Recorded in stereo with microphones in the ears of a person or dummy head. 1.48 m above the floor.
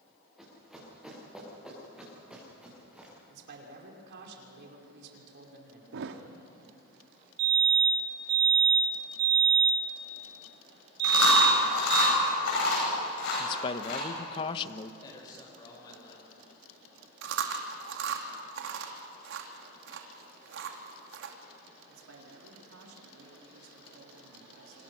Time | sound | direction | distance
0.4 | running footsteps | 5° right (ahead or behind) | 9.5 m
3.3 | a man speaking | 70° right (ahead or behind) | 5 m
5.9 | a thud | 60° right (ahead or behind) | 1.6 m
7.4 | a fire alarm | 55° right (ahead or behind) | 3 m
11.0 | chewing | 70° left (ahead or behind) | 10 m
13.4 | a man speaking | 25° left (ahead or behind) | 1.1 m
15.0 | a man speaking | 20° left (ahead or behind) | 6 m
17.2 | chewing | 60° right (ahead or behind) | 2.5 m
21.9 | a man speaking | 80° right | 3.5 m